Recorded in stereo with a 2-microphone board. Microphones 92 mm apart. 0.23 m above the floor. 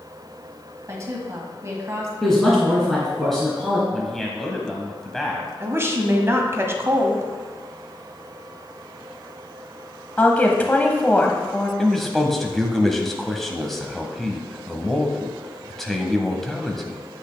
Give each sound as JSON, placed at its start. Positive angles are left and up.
{"t": 0.9, "sound": "a woman speaking", "side_deg": -35, "distance_m": 1.8}
{"t": 2.2, "sound": "a woman speaking", "side_deg": 5, "distance_m": 2.0}
{"t": 3.9, "sound": "a man speaking", "side_deg": 5, "distance_m": 1.0}
{"t": 5.6, "sound": "a woman speaking", "side_deg": -30, "distance_m": 1.1}
{"t": 10.2, "sound": "a woman speaking", "side_deg": 20, "distance_m": 0.9}
{"t": 11.8, "sound": "a man speaking", "side_deg": 5, "distance_m": 1.0}